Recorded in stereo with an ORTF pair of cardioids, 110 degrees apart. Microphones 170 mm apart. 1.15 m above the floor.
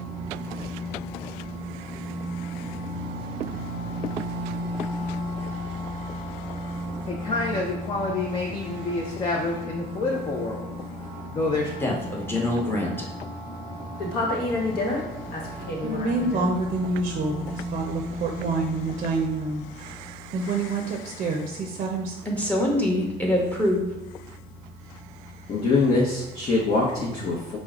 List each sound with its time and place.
7.1 s a man speaking: 30° left, 0.5 m
11.8 s a man speaking: 15° left, 1.0 m
14.0 s a woman speaking: 65° left, 1.2 m
15.8 s a woman speaking: 45° right, 0.5 m
22.2 s a woman speaking: 10° left, 1.0 m
25.5 s a man speaking: 40° left, 0.9 m